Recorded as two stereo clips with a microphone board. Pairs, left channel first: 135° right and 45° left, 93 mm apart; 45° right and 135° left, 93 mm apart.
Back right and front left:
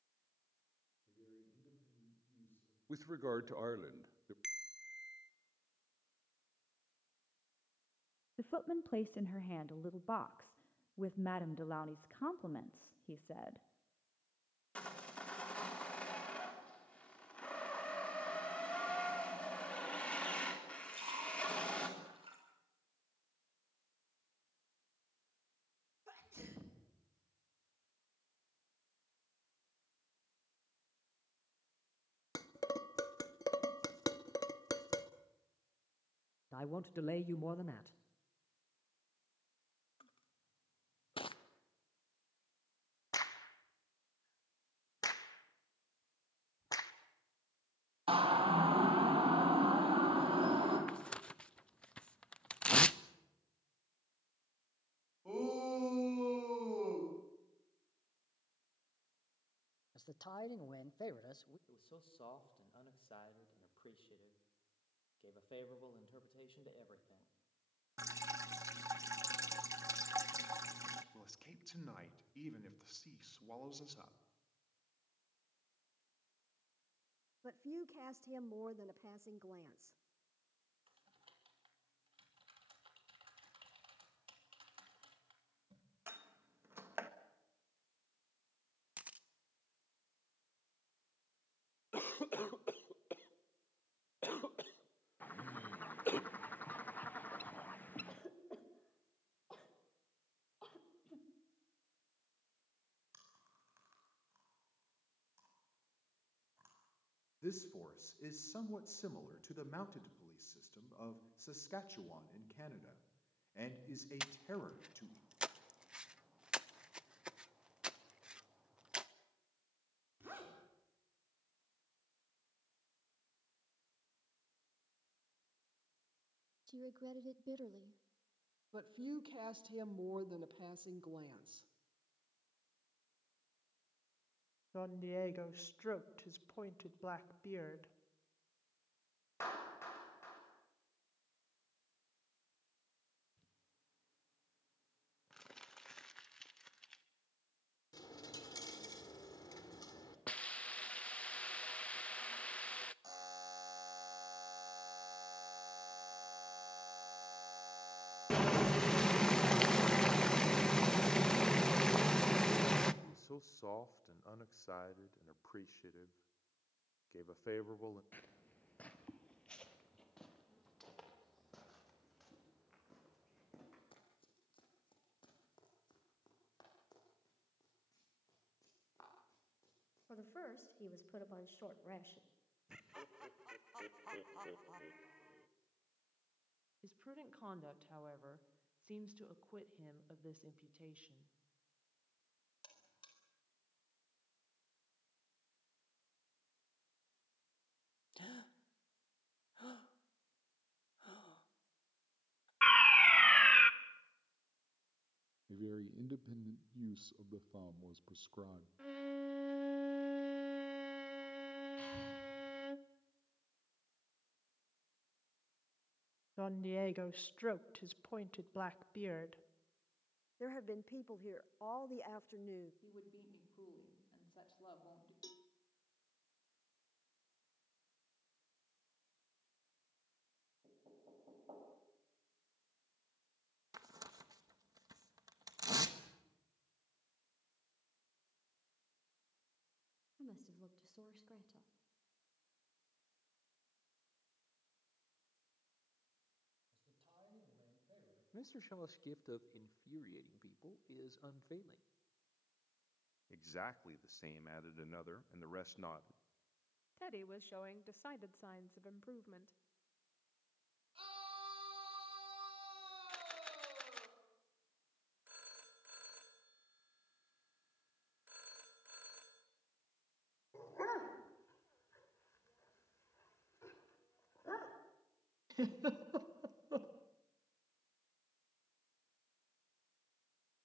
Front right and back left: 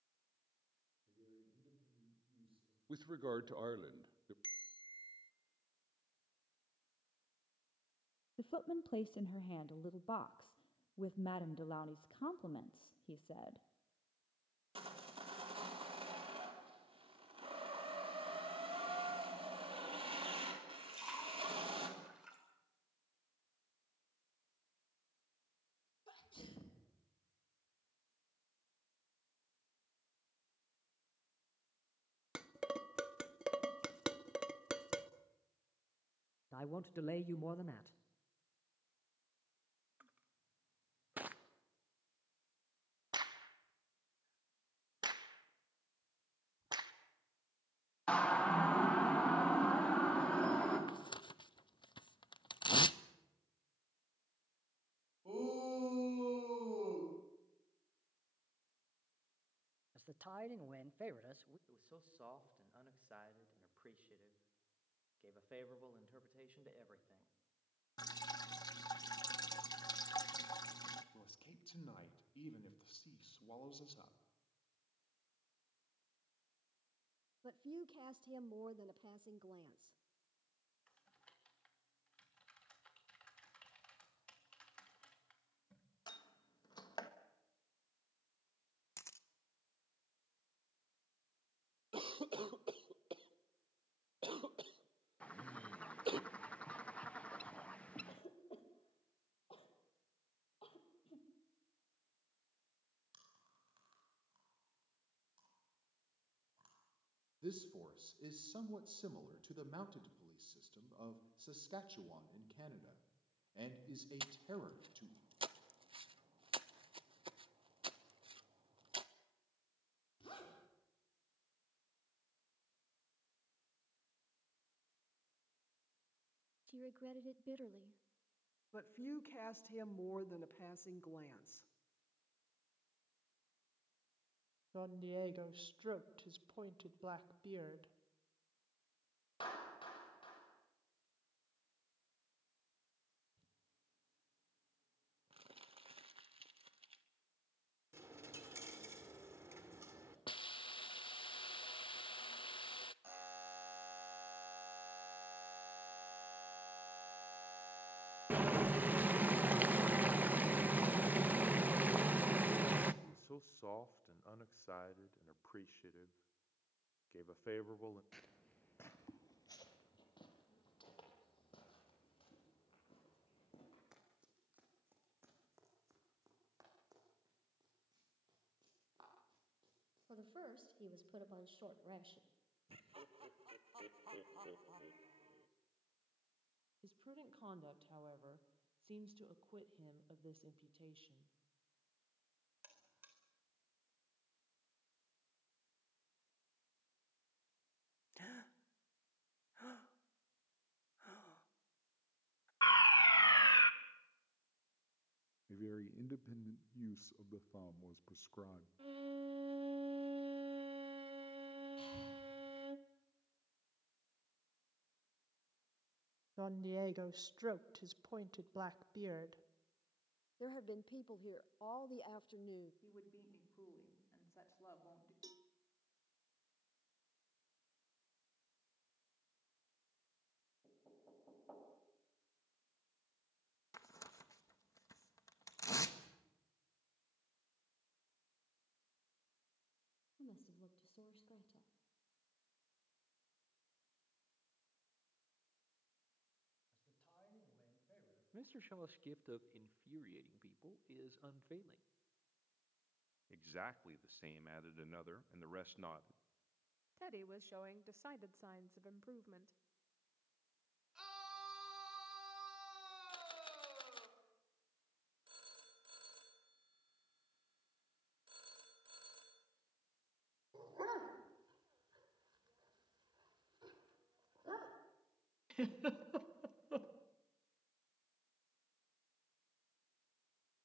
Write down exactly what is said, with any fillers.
With regard to Ireland, the The footman placed in her hand a little box with Madame du Launy's compliments, he said. I won't delay you more than that. As the tide and wind favored us, we... It was so soft and unexcited and appreciative. Gave a favorable interpretation to everything. We'll escape tonight, even if the sea swallows us up. But few cast him more than a passing glance. This force is somewhat similar to the mounted police system of Saskatchewan in Canada, and is a terror to She regretted it bitterly. But few cast him more than a passing glance. Don Diego stroked his pointed black beard. So soft and unexcited and appreciative, gave a favorable... For the first, he was put upon short ration. His prudent conduct, however, seems to acquit him of this imputation. A very independent use of the thumb was prescribed. Don Diego stroked his pointed black beard. There have been people here all the afternoon. He would beat me cruelly, and such love won't do. I must have looked a sore scratch-up. As the tide and wind favored us, Mister Shaw's gift of infuriating people is unfailing. Exactly the same, added another, and the rest nodded. Teddy was showing decided signs of improvement.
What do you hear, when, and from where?
1.1 s a man speaking: 160° left, 7.5 m; by 2.8 s 155° left, 8.5 m
2.9 s a man speaking: 95° left, 0.8 m
4.4 s a bell: 40° right, 0.9 m
8.4 s a woman speaking: 65° right, 0.5 m
14.8 s sawing: 150° left, 4 m
20.9 s a splash: 55° left, 8 m
26.1 s a sneeze: 15° right, 2.5 m
32.4 s dishes clattering: 150° right, 0.8 m
36.5 s a man speaking: 90° right, 0.6 m
40.0 s crushing: 150° right, 0.9 m
43.1 s a crack: 175° left, 1.3 m
48.1 s a siren: 35° left, 2 m
50.9 s tearing paper: 60° right, 0.6 m
55.2 s a shout: 125° left, 9 m
60.0 s a man speaking: 155° right, 0.6 m
61.7 s a man speaking: 150° right, 2.5 m
68.0 s dripping: 5° right, 1.2 m
71.1 s a man speaking: 45° right, 2 m
77.4 s a woman speaking: 105° left, 0.5 m
80.9 s typing on a keyboard: 35° left, 3 m
86.1 s a door slam: 15° right, 1.4 m
89.0 s a camera shutter: 15° right, 0.8 m
91.9 s a cough: 155° left, 0.8 m
95.2 s a bird: 100° right, 0.6 m
98.1 s a cough: 50° right, 3 m
103.1 s chewing: 110° left, 7.5 m
107.4 s a man speaking: 165° left, 2 m
114.2 s breathing: 125° left, 0.7 m
120.2 s a zipper: 20° right, 5 m
126.7 s a woman speaking: 70° left, 0.6 m
128.7 s a woman speaking: 20° left, 1.3 m
134.7 s a woman speaking: 165° left, 1.2 m
139.4 s a clap: 70° right, 8 m
143.4 s crumpling: 140° left, 1.3 m
147.9 s a dropped coin: 170° right, 2 m
150.3 s a hiss: 60° right, 0.6 m
153.0 s a buzzer: 75° left, 0.6 m
158.3 s boiling: 155° left, 0.9 m
163.0 s a man speaking: 95° right, 0.7 m
168.1 s footsteps: 130° right, 1.7 m; by 173.8 s 45° right, 6.5 m
173.9 s running footsteps: 140° right, 5.5 m; by 180.0 s 170° left, 12.5 m
180.1 s a woman speaking: 160° left, 2.5 m
182.7 s laughter: 130° left, 1.4 m
186.8 s a woman speaking: 125° left, 1.6 m
192.6 s a buzzer: 155° right, 4 m
198.1 s a gasp: 110° right, 0.8 m
202.6 s a fire alarm: 60° right, 1.1 m
205.5 s a man speaking: 20° left, 0.7 m
208.8 s a violin: 125° left, 1.2 m
211.8 s breathing: 60° right, 4.5 m
216.4 s a woman speaking: 155° left, 0.8 m
220.4 s a woman speaking: 70° right, 0.6 m
222.8 s a woman speaking: 105° right, 4 m
225.2 s a cowbell: 175° right, 0.7 m
230.6 s knocking: 45° left, 7 m
233.7 s tearing paper: 5° left, 1.5 m
240.2 s a woman speaking: 40° right, 1.5 m
246.7 s a man speaking: 30° left, 9 m
248.3 s a man speaking: 165° right, 0.8 m
253.3 s a man speaking: 165° right, 0.6 m
257.0 s a woman speaking: 175° left, 0.7 m
260.9 s a scream: 50° left, 6.5 m
263.1 s a camera shutter: 55° right, 0.9 m
265.3 s a phone ringing: 115° left, 3.5 m
270.5 s a dog barking: 170° left, 3 m
275.5 s a giggle: 60° left, 1.4 m